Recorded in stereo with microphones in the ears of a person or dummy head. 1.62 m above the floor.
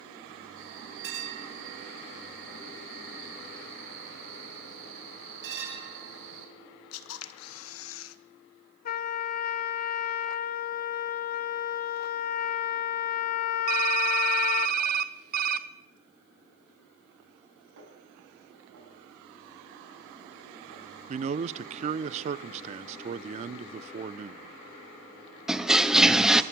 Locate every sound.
0.6 s a bell: 70° right (ahead or behind), 3 m
6.9 s a camera shutter: 85° left, 1.2 m
8.8 s a trumpet: 45° left (ahead or behind), 0.8 m
13.7 s typing on a keyboard: 50° right (ahead or behind), 1.2 m
17.8 s a snare drum: 75° right (ahead or behind), 7 m
21.1 s a man speaking: 35° right (ahead or behind), 0.8 m
25.5 s a toilet flushing: centre (ahead or behind), 1.0 m